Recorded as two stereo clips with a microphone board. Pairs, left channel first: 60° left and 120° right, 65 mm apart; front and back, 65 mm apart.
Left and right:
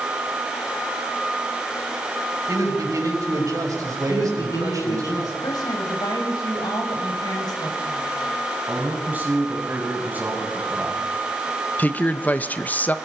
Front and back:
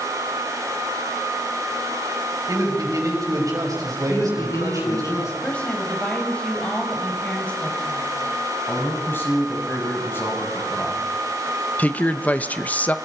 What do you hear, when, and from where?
2.5 s a man speaking: 155° right, 6 m
4.1 s a man speaking: 35° left, 8.5 m
5.4 s a woman speaking: 70° left, 5.5 m
8.7 s a man speaking: 55° right, 6.5 m
11.8 s a woman speaking: 35° left, 0.8 m